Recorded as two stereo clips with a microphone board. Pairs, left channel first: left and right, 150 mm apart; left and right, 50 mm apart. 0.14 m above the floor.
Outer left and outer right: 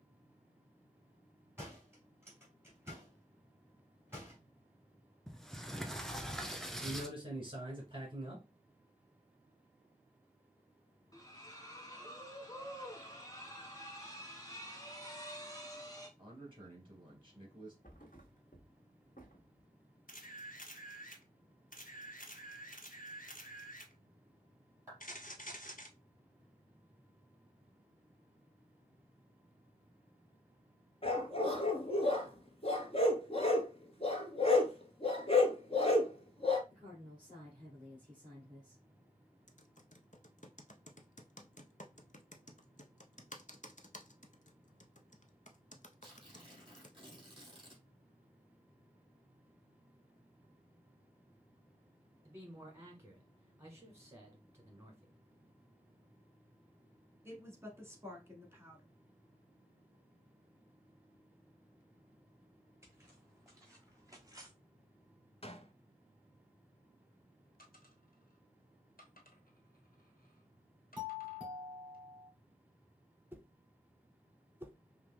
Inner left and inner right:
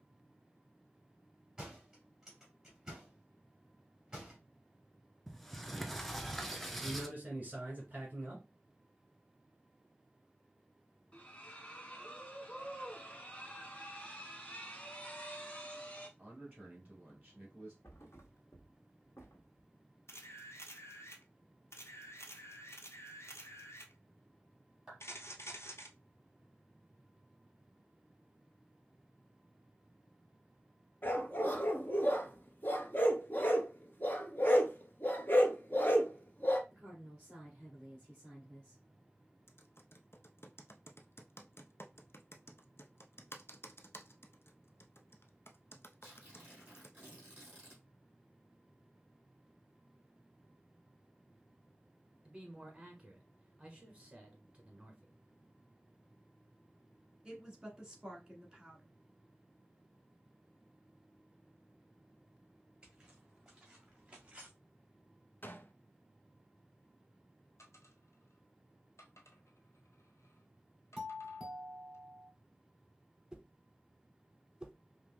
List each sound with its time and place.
1.6 s a door slam: 15° right (ahead or behind), 2.5 m
5.3 s a sliding door: 5° left (ahead or behind), 0.5 m
6.7 s a man speaking: 35° right (ahead or behind), 1.5 m
11.1 s a splash: 25° left (ahead or behind), 0.9 m
16.2 s a man speaking: 35° right (ahead or behind), 2.5 m
17.8 s a thud: 65° left (ahead or behind), 1.2 m
20.1 s a camera shutter: 65° left (ahead or behind), 0.8 m
24.9 s a clap: 20° right (ahead or behind), 2.5 m
31.0 s a dog barking: 40° left (ahead or behind), 0.9 m
36.7 s a woman speaking: 30° right (ahead or behind), 2 m
39.5 s typing on a keyboard: 55° left (ahead or behind), 0.5 m
46.0 s tearing paper: 35° right (ahead or behind), 3 m
52.2 s a man speaking: 20° right (ahead or behind), 1.0 m
57.2 s a woman speaking: 15° right (ahead or behind), 1.3 m
62.8 s footsteps: 20° right (ahead or behind), 3.5 m; by 64.5 s 25° right (ahead or behind), 0.8 m
65.4 s a gunshot: 40° left (ahead or behind), 0.5 m
67.6 s a dropped coin: 80° left, 1.0 m
71.0 s a doorbell: 10° right (ahead or behind), 1.8 m
73.3 s a whoosh: 15° right (ahead or behind), 0.7 m